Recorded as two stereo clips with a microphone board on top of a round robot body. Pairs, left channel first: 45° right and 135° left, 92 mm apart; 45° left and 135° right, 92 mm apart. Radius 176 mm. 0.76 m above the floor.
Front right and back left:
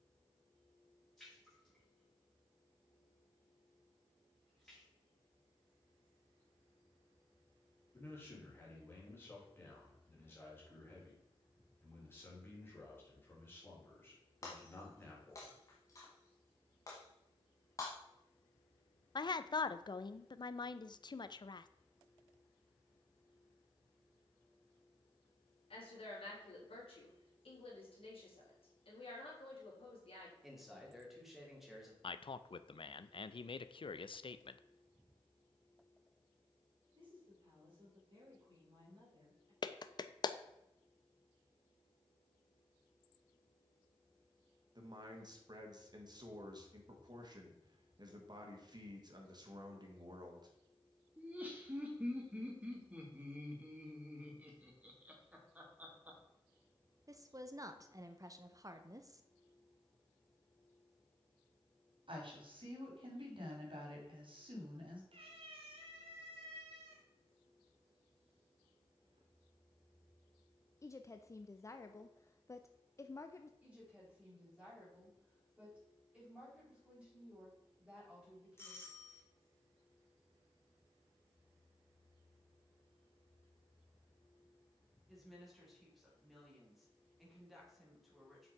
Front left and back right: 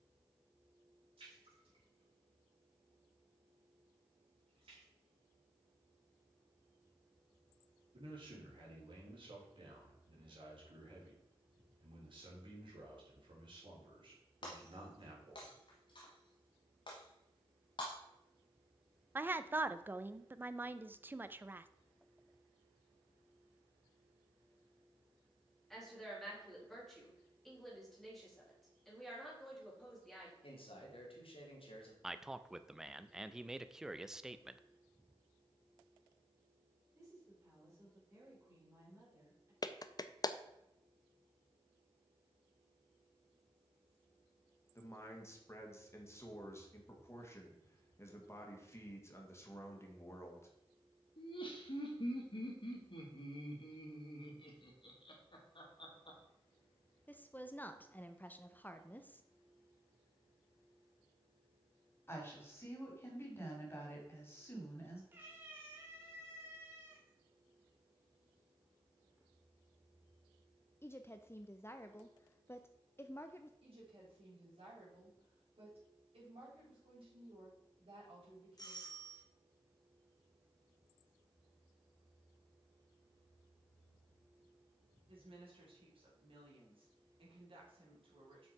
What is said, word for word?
But no sooner had he lain himself down than his eyes grew heavy, and when the sunbeams roused him from his slumbers, he did not nap long. I had thought of going, but my mind is too much harassed. As to their immaculate virtue, England is tenacious of it, and we are not going to oppose the idea. Inside, there are two shaving chairs. I talked with the man, and he made a curious statement. This is the palace of the Fairy Queen, my mother. The mind spreads and soars in proportion as the body feeds on the surrounding world. This was not an impression of hardness. I shall see what can be done about it as soon as... Egypt had seemed desirable, but if Margaret was... Egypt had seemed desirable, but if Margaret was going to New York, that altered the case. His ministers heaps up millions and conducts him to a rich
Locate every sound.
1.2 s a splash: 135° right, 4.5 m
7.9 s a man speaking: 110° right, 3.5 m
14.4 s breaking glass: 10° left, 0.8 m
19.1 s a woman speaking: 70° right, 0.6 m
25.7 s a woman speaking: 45° right, 3.5 m
30.4 s a man speaking: 45° left, 2.5 m
32.0 s a man speaking: 50° right, 0.6 m
36.9 s a woman speaking: 165° left, 4 m
39.6 s a clap: 5° right, 0.5 m
44.8 s a man speaking: 100° left, 1.9 m
51.2 s laughter: 60° left, 2.5 m
57.1 s a woman speaking: 105° left, 0.8 m
62.1 s a woman speaking: 110° left, 2.5 m
65.1 s a cat meowing: 155° left, 0.7 m
70.8 s a woman speaking: 5° right, 0.7 m
73.6 s a woman speaking: 145° right, 4.5 m
78.6 s a doorbell: 15° left, 2 m
85.1 s a woman speaking: 135° right, 3.5 m